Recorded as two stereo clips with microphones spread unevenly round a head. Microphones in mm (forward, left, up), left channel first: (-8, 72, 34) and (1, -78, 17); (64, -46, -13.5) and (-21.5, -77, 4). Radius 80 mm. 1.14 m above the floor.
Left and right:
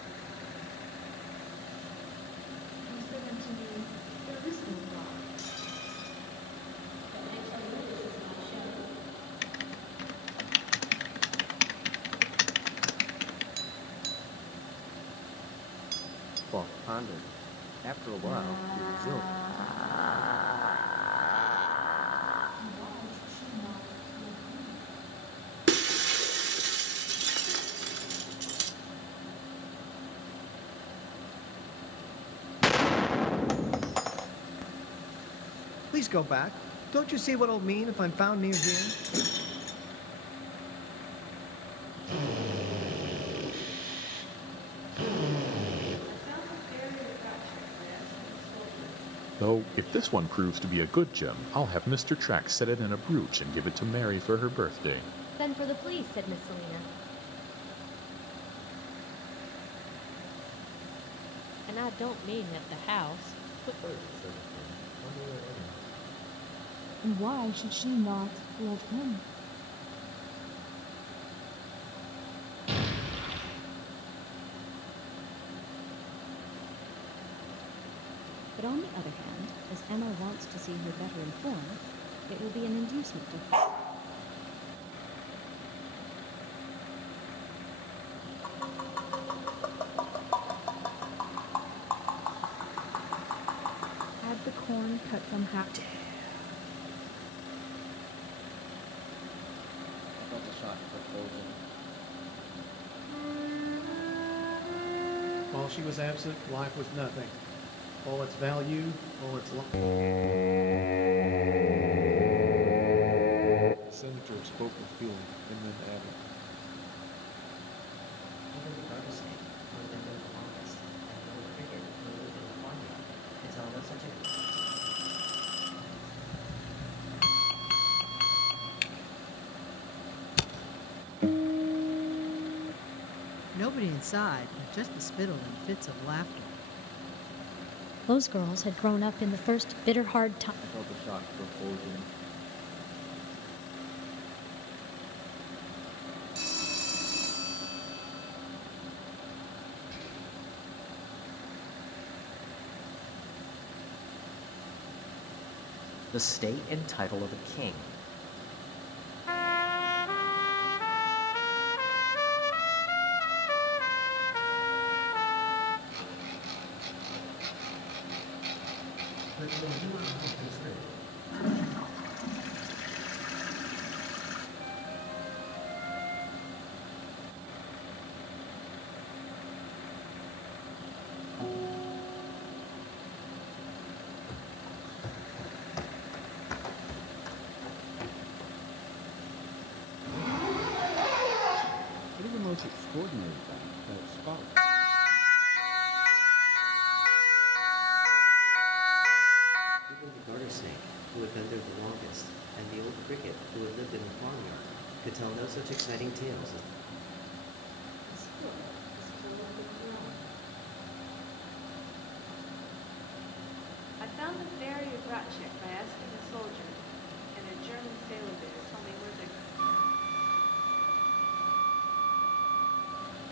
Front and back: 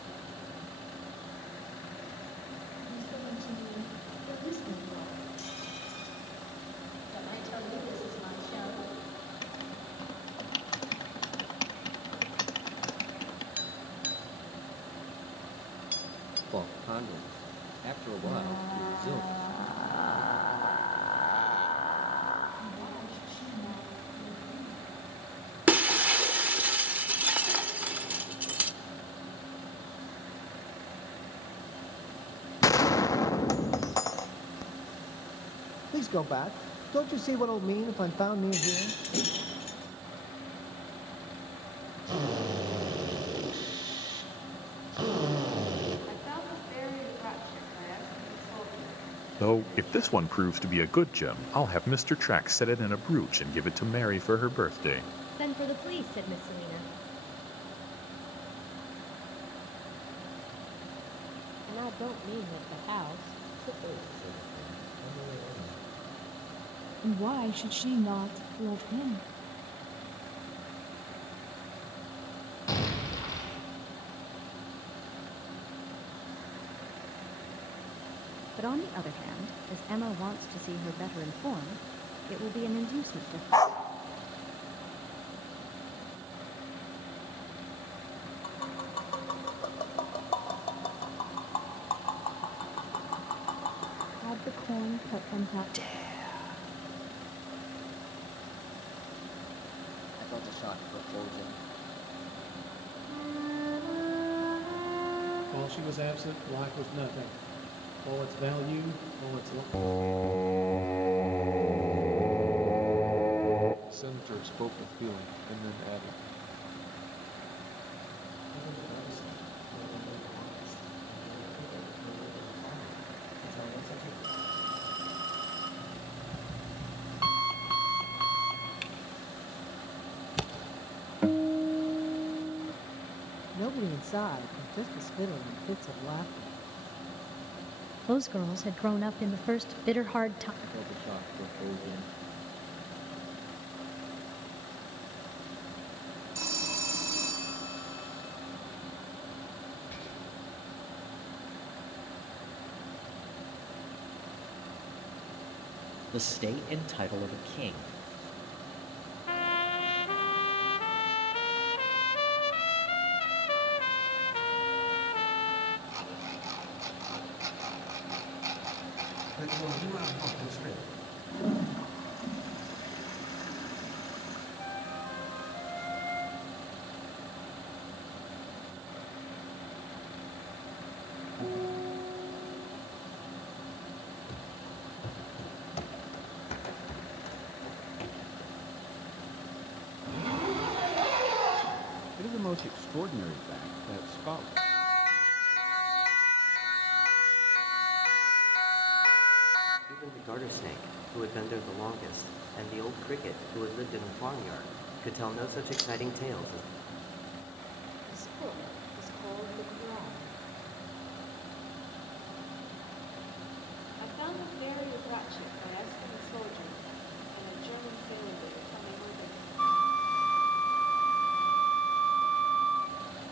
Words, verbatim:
Paul pondered. After a while, he resumed. Please go back. Don't you see what it'll mean if I'm found near here? Though, if this one proves to be a good gem, I'll have Mister Track set it in a brooch and give it to Mary for her birthday. Then for the police, said Miss Selina. And I don't mean at the house. And why should she not love him? But on the other hand, as Emma wants to see her better informed, it will be an inducement to her. Had the corn cut from half. I felt a shock proposing. While she was absent, life was nothing. All its value, all its life. The senator spoke with feeling and then added, even absent, will remain honest and will create religion harmony until necessity. Nobody inside, and just the spittle and fits of laughter. Those girls had grown up in the first bitter hard time. I felt a shock for Fulgen. The state and title of a king. It is a most extraordinary fact that scholars even the garter snake, who had been there the longest, and the old cricket, who had lived in a farmyard, could tell no such exciting tales as this book is called the Quran. I found the Fairy of Ratchik by asking a soldier, and a German sailor there told me it was a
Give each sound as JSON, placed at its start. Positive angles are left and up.
{"t": 2.8, "sound": "a woman speaking", "azimuth_deg": 10, "distance_m": 5.5}
{"t": 5.4, "sound": "dishes clattering", "azimuth_deg": 25, "distance_m": 9.5}
{"t": 7.1, "sound": "a woman speaking", "azimuth_deg": -30, "distance_m": 7.5}
{"t": 9.4, "sound": "writing", "azimuth_deg": 85, "distance_m": 0.8}
{"t": 13.6, "sound": "tapping", "azimuth_deg": -85, "distance_m": 1.2}
{"t": 16.5, "sound": "a man speaking", "azimuth_deg": -155, "distance_m": 1.3}
{"t": 18.2, "sound": "frying", "azimuth_deg": 50, "distance_m": 1.8}
{"t": 22.6, "sound": "a woman speaking", "azimuth_deg": -10, "distance_m": 9.0}
{"t": 25.7, "sound": "breaking glass", "azimuth_deg": -95, "distance_m": 1.2}
{"t": 32.6, "sound": "a gunshot", "azimuth_deg": 20, "distance_m": 0.5}
{"t": 35.9, "sound": "a man speaking", "azimuth_deg": 70, "distance_m": 0.9}
{"t": 38.5, "sound": "a rattle", "azimuth_deg": 25, "distance_m": 4.0}
{"t": 42.1, "sound": "a drill", "azimuth_deg": -120, "distance_m": 5.5}
{"t": 46.1, "sound": "a woman speaking", "azimuth_deg": -45, "distance_m": 8.0}
{"t": 49.4, "sound": "a man speaking", "azimuth_deg": -30, "distance_m": 0.5}
{"t": 55.4, "sound": "a woman speaking", "azimuth_deg": 35, "distance_m": 1.0}
{"t": 61.7, "sound": "a woman speaking", "azimuth_deg": 140, "distance_m": 0.6}
{"t": 63.8, "sound": "a man speaking", "azimuth_deg": 170, "distance_m": 3.5}
{"t": 67.0, "sound": "a woman speaking", "azimuth_deg": -145, "distance_m": 1.1}
{"t": 72.7, "sound": "an explosion", "azimuth_deg": -30, "distance_m": 7.5}
{"t": 78.6, "sound": "a woman speaking", "azimuth_deg": -85, "distance_m": 0.7}
{"t": 83.5, "sound": "a dog barking", "azimuth_deg": -30, "distance_m": 1.7}
{"t": 88.4, "sound": "tapping", "azimuth_deg": 15, "distance_m": 2.5}
{"t": 94.2, "sound": "a woman speaking", "azimuth_deg": 70, "distance_m": 0.8}
{"t": 95.7, "sound": "whispering", "azimuth_deg": -60, "distance_m": 1.7}
{"t": 100.2, "sound": "a man speaking", "azimuth_deg": -25, "distance_m": 1.7}
{"t": 103.1, "sound": "a flute", "azimuth_deg": -110, "distance_m": 6.0}
{"t": 105.5, "sound": "a man speaking", "azimuth_deg": -170, "distance_m": 1.5}
{"t": 109.7, "sound": "singing", "azimuth_deg": 100, "distance_m": 0.6}
{"t": 113.8, "sound": "a man speaking", "azimuth_deg": -130, "distance_m": 1.0}
{"t": 118.5, "sound": "a man speaking", "azimuth_deg": 5, "distance_m": 7.0}
{"t": 124.2, "sound": "a phone ringing", "azimuth_deg": 140, "distance_m": 2.5}
{"t": 125.8, "sound": "an alarm clock", "azimuth_deg": 135, "distance_m": 3.5}
{"t": 128.8, "sound": "a camera shutter", "azimuth_deg": 105, "distance_m": 1.3}
{"t": 131.2, "sound": "a guitar", "azimuth_deg": -105, "distance_m": 0.6}
{"t": 133.5, "sound": "a woman speaking", "azimuth_deg": 85, "distance_m": 0.6}
{"t": 138.1, "sound": "a woman speaking", "azimuth_deg": 100, "distance_m": 0.6}
{"t": 140.6, "sound": "a man speaking", "azimuth_deg": -170, "distance_m": 1.5}
{"t": 146.3, "sound": "a phone ringing", "azimuth_deg": -100, "distance_m": 7.0}
{"t": 149.9, "sound": "whispering", "azimuth_deg": -50, "distance_m": 5.5}
{"t": 156.1, "sound": "a man speaking", "azimuth_deg": 165, "distance_m": 1.7}
{"t": 159.3, "sound": "a trumpet", "azimuth_deg": 20, "distance_m": 0.8}
{"t": 165.9, "sound": "an alarm clock", "azimuth_deg": -105, "distance_m": 5.0}
{"t": 169.4, "sound": "a man speaking", "azimuth_deg": -70, "distance_m": 6.0}
{"t": 171.3, "sound": "a toilet flushing", "azimuth_deg": 90, "distance_m": 3.5}
{"t": 174.6, "sound": "a flute", "azimuth_deg": -40, "distance_m": 8.5}
{"t": 181.4, "sound": "a guitar", "azimuth_deg": -155, "distance_m": 6.5}
{"t": 184.3, "sound": "running footsteps", "azimuth_deg": 35, "distance_m": 2.0}
{"t": 190.1, "sound": "a zipper", "azimuth_deg": -150, "distance_m": 5.5}
{"t": 192.2, "sound": "a man speaking", "azimuth_deg": -70, "distance_m": 0.8}
{"t": 194.6, "sound": "a siren", "azimuth_deg": 50, "distance_m": 3.5}
{"t": 199.9, "sound": "a man speaking", "azimuth_deg": -50, "distance_m": 3.0}
{"t": 205.7, "sound": "scissors", "azimuth_deg": -70, "distance_m": 4.5}
{"t": 208.1, "sound": "a woman speaking", "azimuth_deg": -110, "distance_m": 4.0}
{"t": 214.0, "sound": "a woman speaking", "azimuth_deg": 0, "distance_m": 4.0}
{"t": 219.6, "sound": "a flute", "azimuth_deg": -60, "distance_m": 4.5}